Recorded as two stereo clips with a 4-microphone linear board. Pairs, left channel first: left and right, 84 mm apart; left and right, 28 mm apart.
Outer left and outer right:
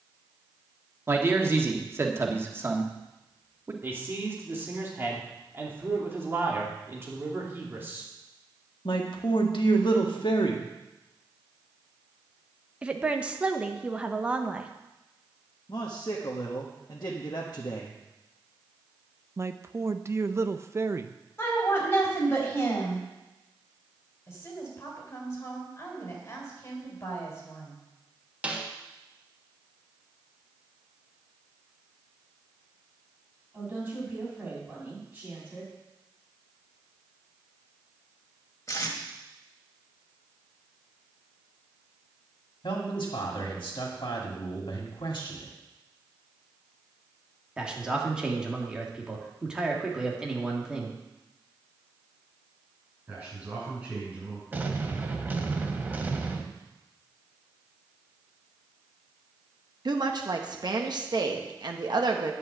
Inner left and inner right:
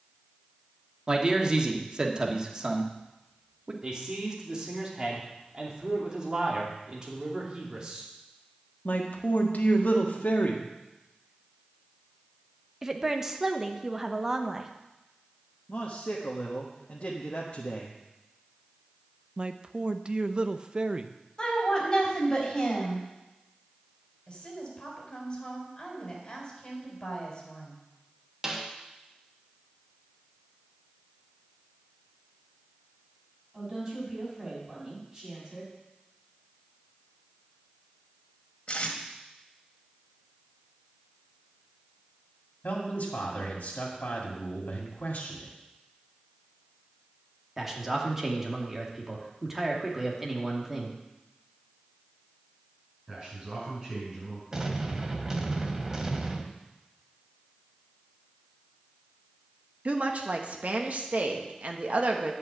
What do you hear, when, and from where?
1.1 s a man speaking: 30° right (ahead or behind), 1.4 m
3.8 s a man speaking: 25° right (ahead or behind), 2.5 m
8.8 s a man speaking: 75° left (ahead or behind), 1.6 m
12.8 s a woman speaking: 15° right (ahead or behind), 0.9 m
15.7 s a man speaking: 50° left (ahead or behind), 1.3 m
19.4 s a man speaking: 30° right (ahead or behind), 0.6 m
21.4 s a woman speaking: 25° left (ahead or behind), 4 m
24.3 s a woman speaking: 35° left (ahead or behind), 4 m
28.4 s a snare drum: 15° right (ahead or behind), 1.3 m
33.5 s a woman speaking: 15° right (ahead or behind), 6 m
38.7 s tape being pulled: 40° left (ahead or behind), 1.9 m
42.6 s a man speaking: 70° left (ahead or behind), 2.5 m
47.6 s a man speaking: 10° right (ahead or behind), 2.0 m
53.1 s a man speaking: 20° right (ahead or behind), 6.5 m
54.5 s an explosion: 20° right (ahead or behind), 1.3 m
59.9 s a woman speaking: 55° right (ahead or behind), 1.1 m